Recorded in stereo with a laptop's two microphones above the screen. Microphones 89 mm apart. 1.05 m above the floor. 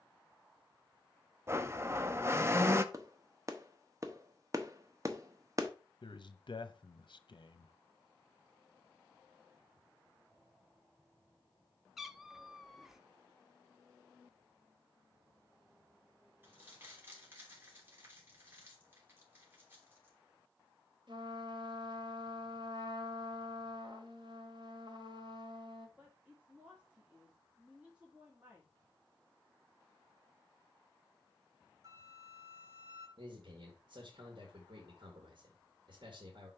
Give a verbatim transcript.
There is death in this game. But it's lost he is, my little boy Mike. In his opinion, such conduct would greatly compromise him, especially if I were...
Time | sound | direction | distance
1.5 | a blender | 30° right (ahead or behind) | 0.6 m
2.9 | a clap | 35° right (ahead or behind) | 1.1 m
6.0 | a man speaking | 60° left (ahead or behind) | 0.8 m
12.0 | a cat meowing | 5° right (ahead or behind) | 0.6 m
16.4 | crumpling | 20° right (ahead or behind) | 3 m
21.1 | a trumpet | 60° right (ahead or behind) | 1.3 m
26.0 | a woman speaking | 15° right (ahead or behind) | 1.9 m
31.8 | a flute | 35° right (ahead or behind) | 1.3 m
33.2 | a man speaking | 65° right (ahead or behind) | 1.7 m